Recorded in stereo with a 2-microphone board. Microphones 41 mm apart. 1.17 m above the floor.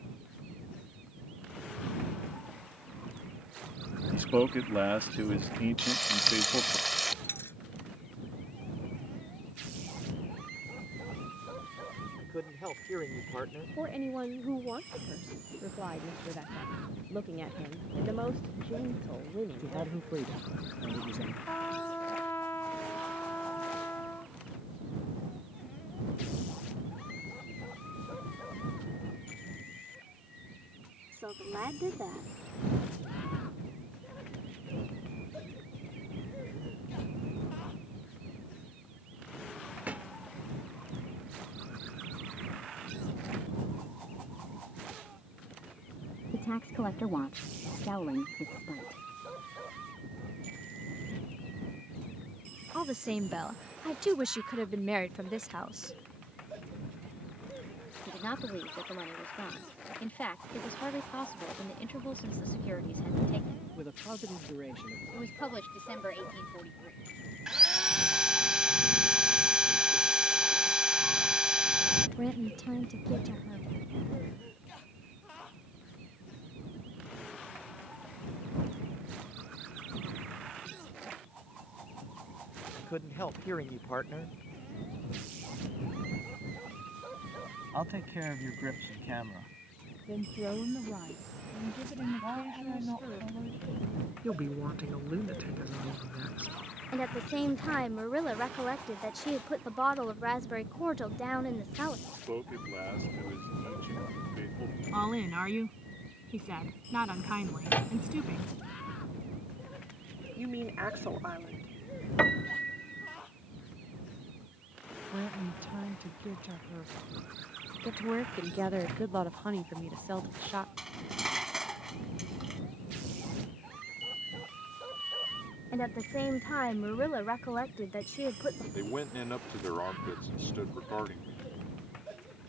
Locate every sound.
4.1 s a man speaking: 50° right (ahead or behind)
5.8 s frying: centre (ahead or behind)
7.2 s a dropped coin: 70° left (ahead or behind)
12.2 s a man speaking: 5° left (ahead or behind)
13.8 s a woman speaking: 30° right (ahead or behind)
19.6 s a man speaking: 70° right (ahead or behind)
21.5 s a trumpet: 65° left (ahead or behind)
31.1 s a woman speaking: 60° right (ahead or behind)
39.9 s a thud: 40° right (ahead or behind)
46.3 s a woman speaking: 55° left (ahead or behind)
52.7 s a woman speaking: 15° right (ahead or behind)
58.1 s a woman speaking: 40° left (ahead or behind)
63.8 s a man speaking: centre (ahead or behind)
65.1 s a woman speaking: 40° left (ahead or behind)
67.5 s sawing: 15° right (ahead or behind)
72.2 s a woman speaking: 5° left (ahead or behind)
82.8 s a man speaking: 75° left (ahead or behind)
87.7 s a man speaking: 65° right (ahead or behind)
90.1 s a woman speaking: centre (ahead or behind)
92.2 s a woman speaking: 55° right (ahead or behind)
94.2 s a woman speaking: 40° right (ahead or behind)
96.9 s a woman speaking: centre (ahead or behind)
102.1 s a man speaking: 65° right (ahead or behind)
104.9 s a woman speaking: 30° right (ahead or behind)
107.7 s a microwave: 50° left (ahead or behind)
110.4 s a woman speaking: 75° right (ahead or behind)
112.2 s a piano: 25° left (ahead or behind)
115.1 s a woman speaking: 45° right (ahead or behind)
117.8 s a woman speaking: 45° right (ahead or behind)
120.8 s cutlery clinking: 15° right (ahead or behind)
124.0 s an explosion: 5° left (ahead or behind)
125.7 s a woman speaking: 65° left (ahead or behind)
128.7 s a man speaking: 50° left (ahead or behind)